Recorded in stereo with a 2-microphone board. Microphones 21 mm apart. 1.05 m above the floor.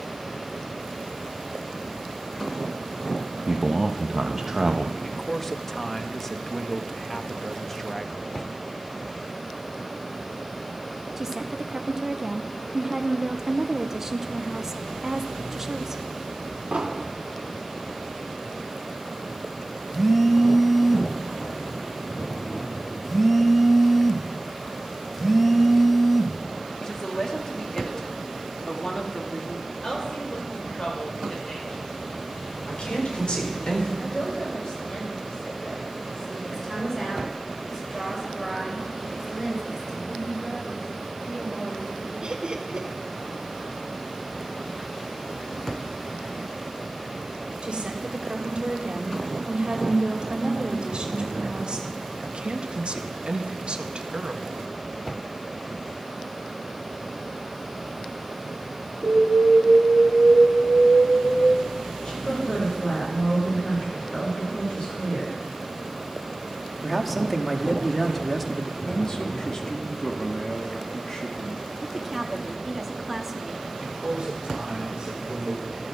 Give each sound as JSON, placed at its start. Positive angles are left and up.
{"t": 3.5, "sound": "a man speaking", "side_deg": -15, "distance_m": 0.8}
{"t": 5.0, "sound": "a man speaking", "side_deg": 10, "distance_m": 1.0}
{"t": 11.2, "sound": "a woman speaking", "side_deg": -20, "distance_m": 0.6}
{"t": 16.7, "sound": "an explosion", "side_deg": -75, "distance_m": 1.3}
{"t": 19.9, "sound": "a phone buzzing", "side_deg": -5, "distance_m": 1.1}
{"t": 26.8, "sound": "a woman speaking", "side_deg": 35, "distance_m": 2.0}
{"t": 29.8, "sound": "a woman speaking", "side_deg": 40, "distance_m": 4.0}
{"t": 32.7, "sound": "a woman speaking", "side_deg": 60, "distance_m": 4.0}
{"t": 34.0, "sound": "a woman speaking", "side_deg": 45, "distance_m": 5.5}
{"t": 36.5, "sound": "a woman speaking", "side_deg": 25, "distance_m": 5.0}
{"t": 40.1, "sound": "a woman speaking", "side_deg": 30, "distance_m": 5.5}
{"t": 42.2, "sound": "laughter", "side_deg": -45, "distance_m": 2.0}
{"t": 47.6, "sound": "a woman speaking", "side_deg": -50, "distance_m": 2.5}
{"t": 52.2, "sound": "a woman speaking", "side_deg": -65, "distance_m": 1.3}
{"t": 59.0, "sound": "an alarm", "side_deg": -15, "distance_m": 5.0}
{"t": 62.0, "sound": "a woman speaking", "side_deg": 50, "distance_m": 10.0}
{"t": 66.8, "sound": "a man speaking", "side_deg": 0, "distance_m": 1.6}
{"t": 68.8, "sound": "a man speaking", "side_deg": 35, "distance_m": 1.9}
{"t": 71.8, "sound": "a woman speaking", "side_deg": -5, "distance_m": 1.7}
{"t": 73.8, "sound": "a man speaking", "side_deg": -30, "distance_m": 4.0}